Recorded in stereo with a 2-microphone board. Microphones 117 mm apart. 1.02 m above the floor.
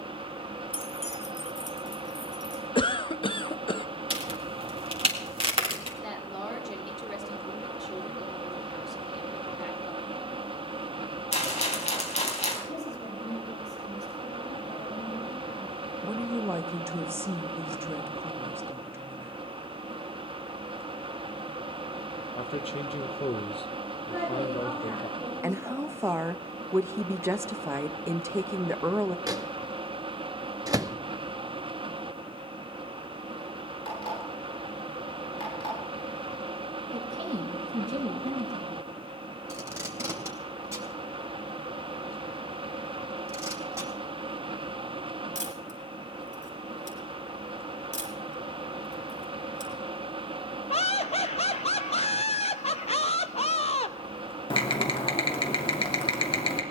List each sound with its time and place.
0.7 s keys jangling: 45° left (ahead or behind), 1.1 m; by 2.6 s 85° left, 2.5 m
2.8 s a cough: 45° left (ahead or behind), 0.7 m
4.1 s a crack: 50° right (ahead or behind), 3 m
6.0 s a woman speaking: 5° right (ahead or behind), 4 m
11.3 s a rattle: 60° left (ahead or behind), 4.5 m
12.7 s a woman speaking: 85° left, 10 m
16.0 s a woman speaking: 20° right (ahead or behind), 1.2 m
22.4 s a man speaking: 50° left (ahead or behind), 0.9 m
24.1 s a woman speaking: 15° right (ahead or behind), 7 m
25.4 s a woman speaking: 20° right (ahead or behind), 1.1 m
29.3 s a microwave: 30° right (ahead or behind), 0.8 m
33.9 s an alarm clock: 45° left (ahead or behind), 9 m
36.9 s a woman speaking: 45° right (ahead or behind), 5 m
39.5 s tape being pulled: 20° right (ahead or behind), 2.5 m
45.4 s a camera shutter: 75° right (ahead or behind), 3.5 m
50.7 s laughter: 60° left (ahead or behind), 1.1 m
54.5 s typing on a keyboard: 45° left (ahead or behind), 2.5 m